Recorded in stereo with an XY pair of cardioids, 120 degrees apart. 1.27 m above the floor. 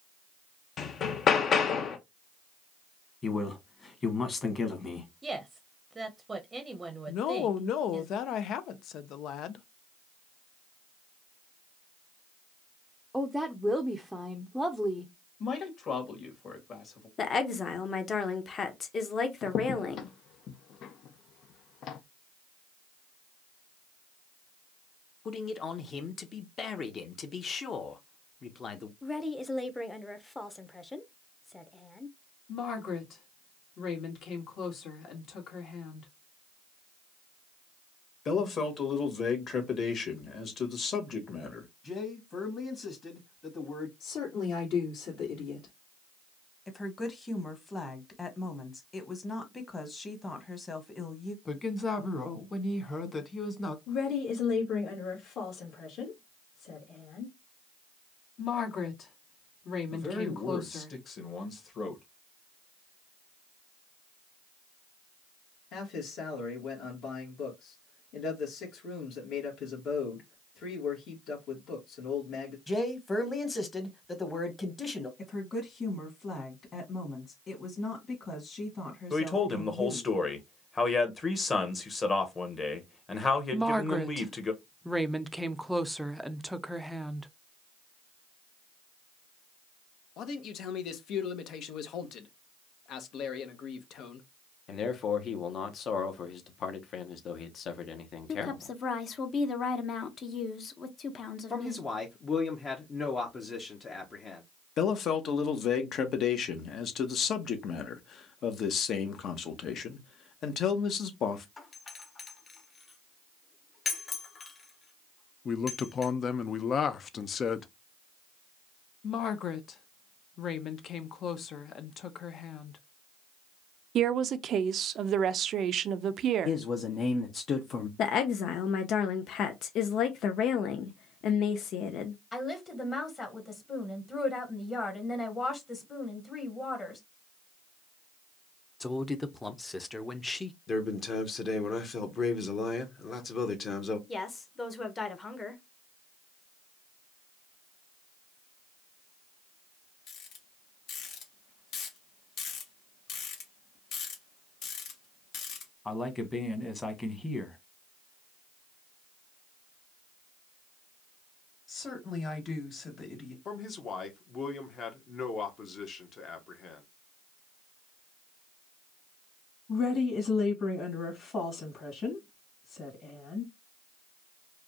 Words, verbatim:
You will. You must think ill of me. Yes, that's what anyone would no, think. No, no, that I haven't, said the lad. Oh, that will be fine. Lovely. Might I trouble you for a glass of water? The exile, my darling pet, is like the railing. Putting it on him to be buried in, to be sure, replied the... Reddy is laboring under a false impression, said Anne. Margaret. Raymond came closer and took her hand. Bella felt a little vague trepidation as to the subject matter. Jay firmly insisted that the word... Certainly I do, said the idiot. If her good humor flagged at moments, it was not because she thought herself ill-used. But Gonzaburo, when he heard that he was not... Reddy is laboring under a false impression, said Anne. Margaret. Raymond came closer. The very word sticks in one's throat. Half his salary went on buying books, and of the six rooms that made up his abode, three were heaped up with books and old magazines. Jay firmly insisted that the word conditional... If her good humor flagged at moments, it was not because she thought herself... So he told him the whole story, how he had three sons who set off one day, and how he had Margaret. given them leave to go... Raymond came closer and took her hand. Why didn't you tell me this feudal imitation was haunted? Asked Larry in a grieved tone. And therefore he will not sorrow for his departed friend as though he had suffered anything two terrible. Two cups of rice will be the right amount to use with two pounds of From meat. His wife, William had no opposition to apprehend. Bella felt a little vague trepidation as to the subject matter of this same consultation until Missus Buff... We looked upon them and we laughed and said... Margaret. Raymond came closer and took her hand. Here was a case of the restoration of the peer. His was a name that stood for... The exile, my darling pet, is like the railing, emaciated. I lifted the mouse out with a spoon and threw it out in the yard, and then I washed the spoon in three waters. So did the plump sister when she... There have been times today when I felt brave as a lion, and lots of other times I'll... Yes, those who have died of hunger. I like a band as I can hear. Certainly I do, said the idiot. From his wife, William had no opposition to apprehend. Reddy is laboring under a false impression, said Anne.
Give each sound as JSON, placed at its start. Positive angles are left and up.
{"t": 0.8, "sound": "hammering", "azimuth_deg": 45, "distance_m": 0.8}
{"t": 3.2, "sound": "a man speaking", "azimuth_deg": 30, "distance_m": 1.6}
{"t": 5.2, "sound": "a woman speaking", "azimuth_deg": -20, "distance_m": 0.7}
{"t": 7.1, "sound": "a woman speaking", "azimuth_deg": 70, "distance_m": 0.6}
{"t": 13.1, "sound": "a woman speaking", "azimuth_deg": 0, "distance_m": 0.6}
{"t": 15.4, "sound": "a man speaking", "azimuth_deg": 45, "distance_m": 1.8}
{"t": 17.2, "sound": "a woman speaking", "azimuth_deg": 40, "distance_m": 1.1}
{"t": 19.4, "sound": "a crack", "azimuth_deg": 60, "distance_m": 0.6}
{"t": 25.2, "sound": "a man speaking", "azimuth_deg": 40, "distance_m": 1.0}
{"t": 29.0, "sound": "a woman speaking", "azimuth_deg": 15, "distance_m": 0.8}
{"t": 32.5, "sound": "a woman speaking", "azimuth_deg": 60, "distance_m": 1.9}
{"t": 38.2, "sound": "a man speaking", "azimuth_deg": 45, "distance_m": 1.9}
{"t": 41.8, "sound": "a man speaking", "azimuth_deg": 40, "distance_m": 1.9}
{"t": 44.0, "sound": "a woman speaking", "azimuth_deg": 65, "distance_m": 2.0}
{"t": 46.7, "sound": "a woman speaking", "azimuth_deg": 25, "distance_m": 1.3}
{"t": 51.5, "sound": "a woman speaking", "azimuth_deg": 25, "distance_m": 1.5}
{"t": 53.9, "sound": "a woman speaking", "azimuth_deg": 55, "distance_m": 1.9}
{"t": 58.4, "sound": "a woman speaking", "azimuth_deg": 65, "distance_m": 2.0}
{"t": 59.9, "sound": "a man speaking", "azimuth_deg": 40, "distance_m": 1.6}
{"t": 65.7, "sound": "a man speaking", "azimuth_deg": 60, "distance_m": 1.8}
{"t": 72.7, "sound": "a man speaking", "azimuth_deg": 25, "distance_m": 1.3}
{"t": 75.2, "sound": "a woman speaking", "azimuth_deg": 30, "distance_m": 1.7}
{"t": 79.1, "sound": "a man speaking", "azimuth_deg": 30, "distance_m": 1.2}
{"t": 83.5, "sound": "a woman speaking", "azimuth_deg": -5, "distance_m": 0.5}
{"t": 90.2, "sound": "a man speaking", "azimuth_deg": 65, "distance_m": 0.9}
{"t": 94.7, "sound": "a man speaking", "azimuth_deg": 50, "distance_m": 1.0}
{"t": 98.3, "sound": "a woman speaking", "azimuth_deg": 50, "distance_m": 1.1}
{"t": 101.5, "sound": "a man speaking", "azimuth_deg": 35, "distance_m": 0.9}
{"t": 104.8, "sound": "a man speaking", "azimuth_deg": 55, "distance_m": 1.0}
{"t": 111.6, "sound": "a doorbell", "azimuth_deg": 30, "distance_m": 1.0}
{"t": 115.5, "sound": "a man speaking", "azimuth_deg": 40, "distance_m": 0.6}
{"t": 119.0, "sound": "a woman speaking", "azimuth_deg": 50, "distance_m": 0.8}
{"t": 124.0, "sound": "a woman speaking", "azimuth_deg": -55, "distance_m": 0.5}
{"t": 126.5, "sound": "a man speaking", "azimuth_deg": 50, "distance_m": 0.8}
{"t": 128.0, "sound": "a woman speaking", "azimuth_deg": 65, "distance_m": 0.6}
{"t": 132.3, "sound": "a woman speaking", "azimuth_deg": 30, "distance_m": 1.4}
{"t": 138.8, "sound": "a man speaking", "azimuth_deg": 15, "distance_m": 0.7}
{"t": 140.7, "sound": "a man speaking", "azimuth_deg": 40, "distance_m": 1.2}
{"t": 144.1, "sound": "a woman speaking", "azimuth_deg": 25, "distance_m": 1.0}
{"t": 150.1, "sound": "a rattle", "azimuth_deg": 65, "distance_m": 1.5}
{"t": 155.8, "sound": "a man speaking", "azimuth_deg": 20, "distance_m": 1.2}
{"t": 161.7, "sound": "a woman speaking", "azimuth_deg": 35, "distance_m": 2.5}
{"t": 163.4, "sound": "a man speaking", "azimuth_deg": 45, "distance_m": 1.2}
{"t": 169.7, "sound": "a woman speaking", "azimuth_deg": 45, "distance_m": 2.5}